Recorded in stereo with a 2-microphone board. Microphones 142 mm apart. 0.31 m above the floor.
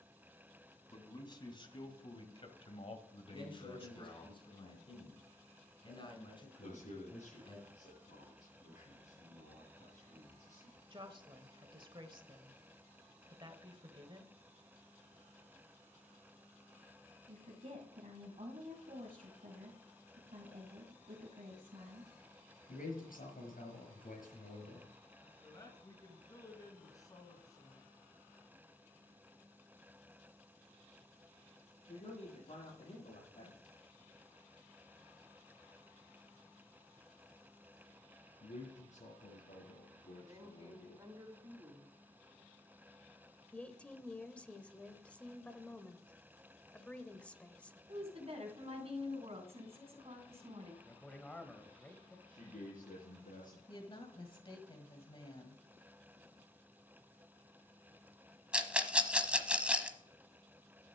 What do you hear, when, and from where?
0.9 s a man speaking: 30° left (ahead or behind), 2.5 m; by 4.3 s 35° left (ahead or behind), 1.9 m
3.3 s a man speaking: 40° left (ahead or behind), 3 m
6.6 s a man speaking: 65° left (ahead or behind), 5 m
10.9 s a woman speaking: 35° right (ahead or behind), 1.1 m
17.3 s a woman speaking: 50° right (ahead or behind), 1.9 m
22.7 s a man speaking: 80° left, 6 m
25.2 s a man speaking: 35° left (ahead or behind), 2 m
31.9 s a man speaking: 45° left (ahead or behind), 8.5 m
38.4 s a man speaking: 55° left (ahead or behind), 6.5 m
40.2 s a woman speaking: 25° right (ahead or behind), 2.5 m
43.5 s a woman speaking: 10° left (ahead or behind), 0.9 m
47.9 s a woman speaking: 45° right (ahead or behind), 3 m
50.8 s a man speaking: 10° left (ahead or behind), 1.4 m
52.3 s a man speaking: 75° left (ahead or behind), 4 m
53.7 s a woman speaking: 35° left (ahead or behind), 1.8 m
58.5 s a rattle: 10° right (ahead or behind), 1.1 m